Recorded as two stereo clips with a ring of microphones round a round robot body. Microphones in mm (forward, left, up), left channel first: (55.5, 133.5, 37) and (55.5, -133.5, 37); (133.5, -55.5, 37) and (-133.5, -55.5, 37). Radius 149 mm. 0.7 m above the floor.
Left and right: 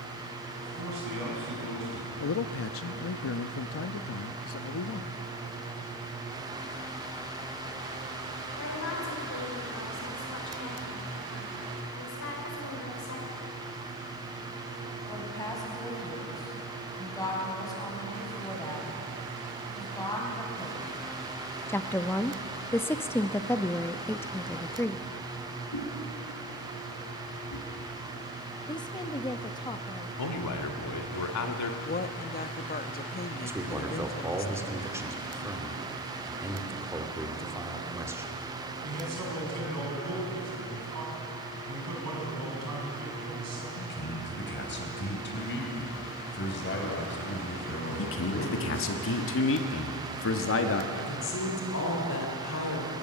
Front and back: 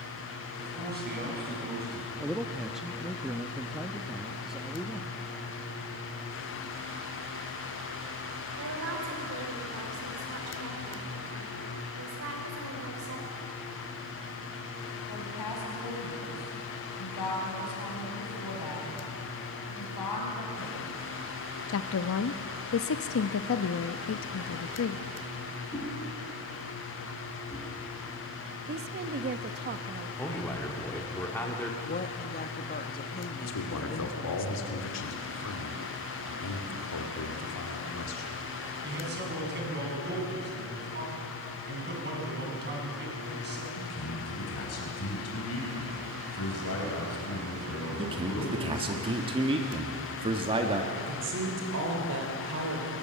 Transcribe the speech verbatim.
A little patchy, we'll hear from time to time. That's all we want. There are lots of gaming clubs in Scotch Canyon. The Scott has a number of seven. For the past four years, and God knows how many before that, we've gone from Chapter one, the sixteenth of February, eighteen thirty-three. These men began to talk about Bullmeyer boys were out of their what in Doctor Barton's opinion. Sweetwater felt all his convictions confirmed. He called Burton to file a question. He has something to take all the holders to the farm. We put one of them all the time to take place. He came to the castle gate to meet him, for Zyda. It seems all of that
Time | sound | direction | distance
0.6 | a man speaking | 125° right | 6.5 m
2.2 | a man speaking | 90° left | 0.7 m
8.6 | a woman speaking | 135° left | 2.5 m
15.1 | a woman speaking | 15° left | 5.5 m
21.7 | a woman speaking | 10° left | 0.7 m
25.7 | a whoosh | 80° left | 7 m
28.7 | a woman speaking | 155° left | 0.8 m
30.2 | a man speaking | 85° left | 1.6 m
31.9 | a woman speaking | 45° left | 1.0 m
33.5 | a man speaking | 10° right | 2.5 m
38.8 | a man speaking | 130° right | 5.5 m
43.8 | a man speaking | 40° left | 3.5 m
48.0 | a man speaking | 115° left | 1.5 m
50.9 | a woman speaking | 130° left | 3.5 m